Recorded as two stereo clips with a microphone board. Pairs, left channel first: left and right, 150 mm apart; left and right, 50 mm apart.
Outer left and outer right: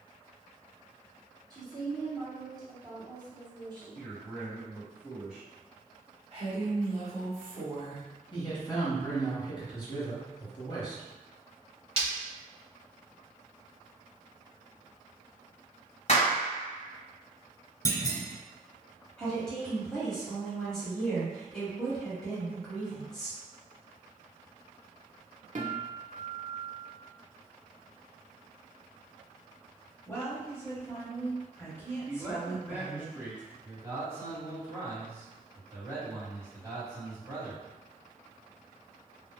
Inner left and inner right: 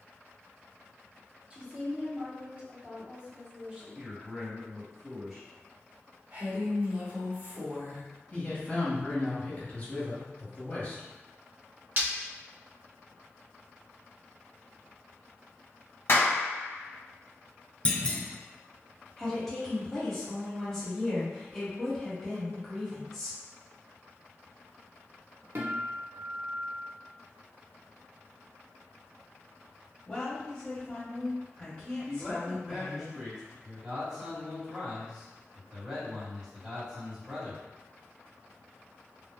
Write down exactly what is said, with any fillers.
Euphemia marveled at Goggles' resolution. Peter grinned and looked foolish. Heading level four. He had found Burnau Hecata's river of the west. Had it taken place only once a year, it would have been a grievance. Well, he said finally, I can't spell it. Banner Street. Your godson will rise, but the red one is the godson's brother.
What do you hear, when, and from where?
1.5 s a woman speaking: 30° right (ahead or behind), 1.6 m
4.0 s a man speaking: 5° right (ahead or behind), 1.3 m
6.3 s a woman speaking: 45° right (ahead or behind), 1.8 m
8.3 s a man speaking: 30° left (ahead or behind), 1.5 m
12.0 s breaking glass: 40° right (ahead or behind), 1.3 m
16.1 s a clap: 55° left (ahead or behind), 1.1 m
17.9 s a clunk: 25° left (ahead or behind), 0.6 m
19.2 s a woman speaking: 5° left (ahead or behind), 1.3 m
25.6 s a guitar: 55° right (ahead or behind), 0.6 m
30.1 s a woman speaking: 20° left (ahead or behind), 0.9 m
32.0 s a man speaking: 10° right (ahead or behind), 1.2 m
33.6 s a man speaking: 15° right (ahead or behind), 1.4 m